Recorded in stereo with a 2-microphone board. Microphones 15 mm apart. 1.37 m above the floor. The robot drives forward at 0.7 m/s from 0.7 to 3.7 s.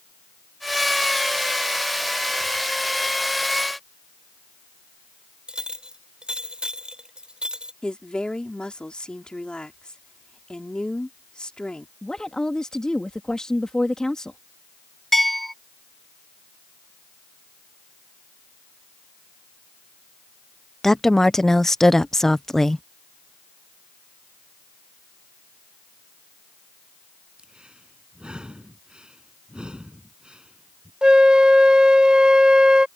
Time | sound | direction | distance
5.5 | a clink | 75° right (ahead or behind) | ?
7.8 | a woman speaking | 80° left | ?
12.0 | a woman speaking | 55° left (ahead or behind) | ?
15.1 | a bell | 15° left (ahead or behind) | ?
20.8 | a woman speaking | 20° left (ahead or behind) | ?
27.4 | breathing | 75° right (ahead or behind) | ?
31.0 | a flute | 60° right (ahead or behind) | ?